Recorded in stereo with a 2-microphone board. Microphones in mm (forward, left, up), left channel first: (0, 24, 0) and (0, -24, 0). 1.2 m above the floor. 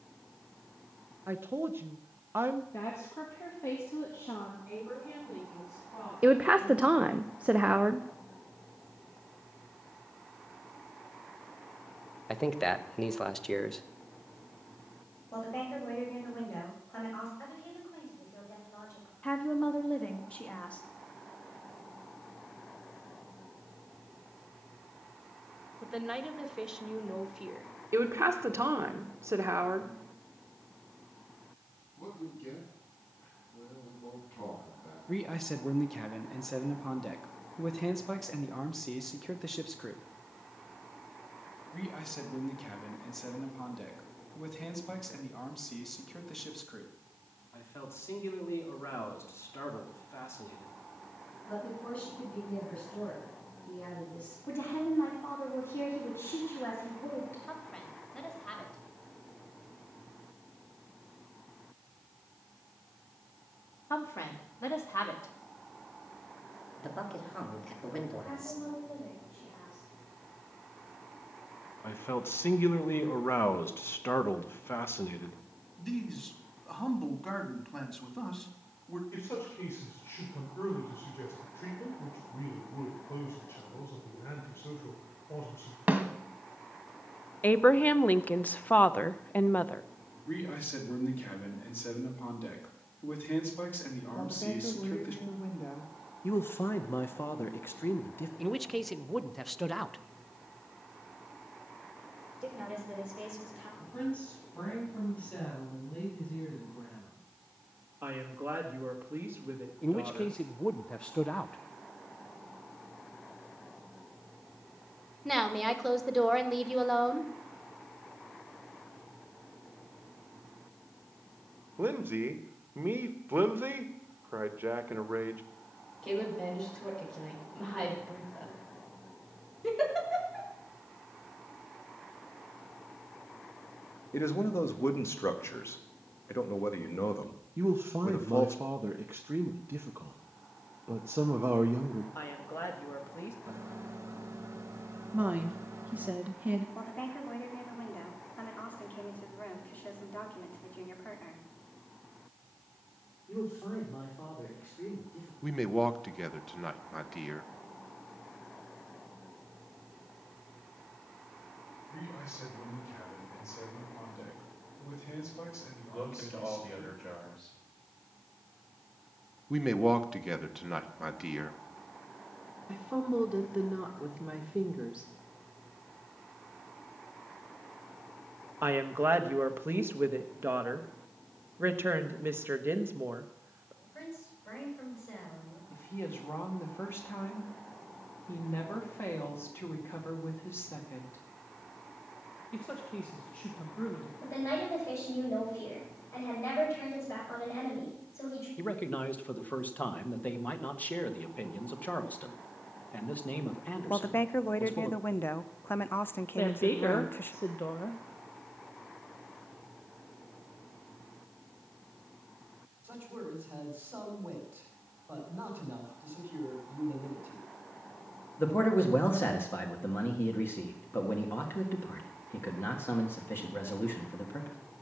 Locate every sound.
1.3 s a woman speaking: 55° right (ahead or behind), 0.6 m
2.7 s a woman speaking: 80° left, 1.8 m
4.7 s a woman speaking: 70° left (ahead or behind), 7 m
6.2 s a woman speaking: 25° right (ahead or behind), 0.5 m
12.3 s a man speaking: 10° left (ahead or behind), 0.7 m
15.3 s a woman speaking: 55° left (ahead or behind), 8 m
17.4 s a woman speaking: 75° left (ahead or behind), 6.5 m
19.2 s a woman speaking: 25° left (ahead or behind), 1.8 m
25.8 s a woman speaking: 15° right (ahead or behind), 1.2 m
27.9 s a woman speaking: 65° right (ahead or behind), 1.4 m
32.0 s a man speaking: 55° left (ahead or behind), 8.5 m
35.1 s a man speaking: 10° left (ahead or behind), 0.8 m
41.7 s a man speaking: 5° left (ahead or behind), 2 m
47.5 s a man speaking: 75° left (ahead or behind), 2.5 m
51.5 s a woman speaking: 30° left (ahead or behind), 9 m
54.5 s a woman speaking: 60° left (ahead or behind), 4 m
57.5 s a woman speaking: 15° left (ahead or behind), 2.5 m
63.9 s a woman speaking: 80° left, 2 m
66.8 s a man speaking: 15° left (ahead or behind), 3 m
68.2 s a woman speaking: 45° left (ahead or behind), 5.5 m
71.8 s a man speaking: 60° left (ahead or behind), 1.0 m
75.8 s a man speaking: 10° left (ahead or behind), 2.5 m
79.1 s a man speaking: 65° left (ahead or behind), 3.5 m
85.9 s a snare drum: 35° right (ahead or behind), 1.5 m
87.4 s a woman speaking: 35° left (ahead or behind), 0.5 m
90.3 s a man speaking: 45° left (ahead or behind), 3.5 m
94.2 s a woman speaking: 35° left (ahead or behind), 1.6 m
96.2 s a man speaking: 55° left (ahead or behind), 0.8 m
98.4 s a man speaking: 10° left (ahead or behind), 0.6 m
102.4 s a woman speaking: 15° right (ahead or behind), 4.5 m
103.8 s a woman speaking: 30° left (ahead or behind), 8 m
108.0 s a woman speaking: 45° right (ahead or behind), 1.8 m
109.8 s a man speaking: 20° left (ahead or behind), 0.5 m
115.2 s a woman speaking: centre (ahead or behind), 1.5 m
121.8 s a man speaking: 50° right (ahead or behind), 1.0 m
126.0 s a woman speaking: 10° left (ahead or behind), 4.5 m
129.6 s a giggle: 5° left (ahead or behind), 3 m
134.1 s a man speaking: 70° left (ahead or behind), 1.3 m
137.6 s a man speaking: 50° right (ahead or behind), 0.9 m
142.2 s a woman speaking: 70° left (ahead or behind), 1.9 m
143.4 s a microwave: 75° right (ahead or behind), 0.9 m
145.1 s a woman speaking: 35° right (ahead or behind), 1.2 m
146.8 s a woman speaking: 35° left (ahead or behind), 2.5 m
153.3 s a man speaking: 35° left (ahead or behind), 4.5 m
155.4 s a man speaking: 5° left (ahead or behind), 0.7 m
161.9 s a man speaking: 75° left (ahead or behind), 6.5 m
165.9 s a man speaking: 5° left (ahead or behind), 5.5 m
169.5 s a man speaking: 10° right (ahead or behind), 0.9 m
172.7 s a woman speaking: 10° right (ahead or behind), 1.2 m
178.6 s a woman speaking: 50° right (ahead or behind), 1.1 m
183.8 s a woman speaking: 50° left (ahead or behind), 5.5 m
185.7 s a woman speaking: 55° left (ahead or behind), 2.5 m
192.5 s a man speaking: 25° left (ahead or behind), 1.3 m
194.2 s a woman speaking: 65° left (ahead or behind), 6 m
198.6 s a man speaking: 35° left (ahead or behind), 1.0 m
203.9 s a woman speaking: 50° left (ahead or behind), 0.6 m
206.3 s a woman speaking: 60° left (ahead or behind), 0.7 m
212.8 s a man speaking: 35° right (ahead or behind), 5 m
218.4 s a man speaking: 50° left (ahead or behind), 1.5 m